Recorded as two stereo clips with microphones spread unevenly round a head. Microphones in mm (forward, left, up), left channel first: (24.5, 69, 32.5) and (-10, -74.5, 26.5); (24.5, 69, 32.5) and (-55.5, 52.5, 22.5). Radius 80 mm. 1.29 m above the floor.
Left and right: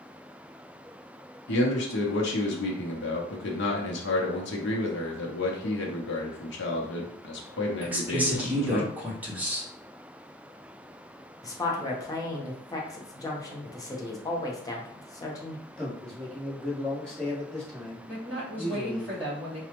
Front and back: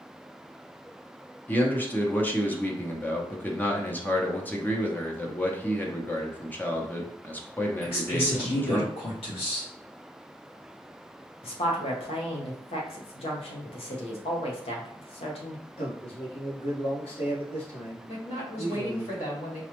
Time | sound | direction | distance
1.5 | a man speaking | 85° left | 0.9 m
7.8 | a woman speaking | 25° right | 1.3 m
11.4 | a woman speaking | 5° left | 1.0 m
15.8 | a man speaking | 10° right | 1.6 m
18.1 | a woman speaking | 5° right | 2 m